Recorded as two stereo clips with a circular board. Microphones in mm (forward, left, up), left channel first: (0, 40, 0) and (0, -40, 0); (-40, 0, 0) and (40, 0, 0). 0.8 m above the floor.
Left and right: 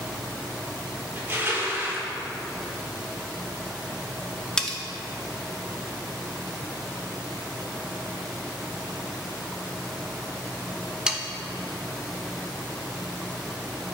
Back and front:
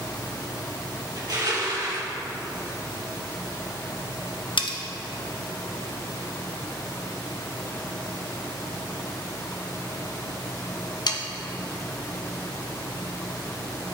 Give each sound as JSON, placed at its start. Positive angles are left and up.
{"t": 1.2, "sound": "crushing", "azimuth_deg": -30, "distance_m": 1.9}
{"t": 4.6, "sound": "cutlery clinking", "azimuth_deg": 170, "distance_m": 0.6}
{"t": 11.1, "sound": "sawing", "azimuth_deg": -165, "distance_m": 0.6}